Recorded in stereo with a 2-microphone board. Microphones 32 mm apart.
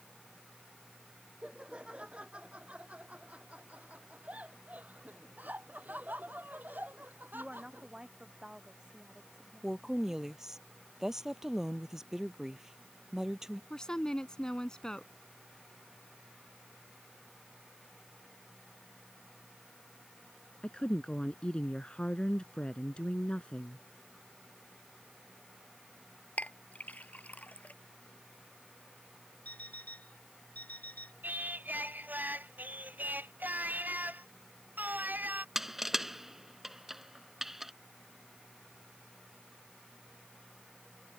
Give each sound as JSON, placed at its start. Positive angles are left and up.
{"t": 1.4, "sound": "laughter", "side_deg": -35}
{"t": 7.3, "sound": "a woman speaking", "side_deg": -25}
{"t": 9.6, "sound": "a woman speaking", "side_deg": -15}
{"t": 13.7, "sound": "a woman speaking", "side_deg": 25}
{"t": 20.6, "sound": "a woman speaking", "side_deg": 30}
{"t": 26.4, "sound": "a clink", "side_deg": 50}
{"t": 29.4, "sound": "an alarm clock", "side_deg": 50}
{"t": 31.2, "sound": "singing", "side_deg": -65}
{"t": 35.5, "sound": "crushing", "side_deg": -10}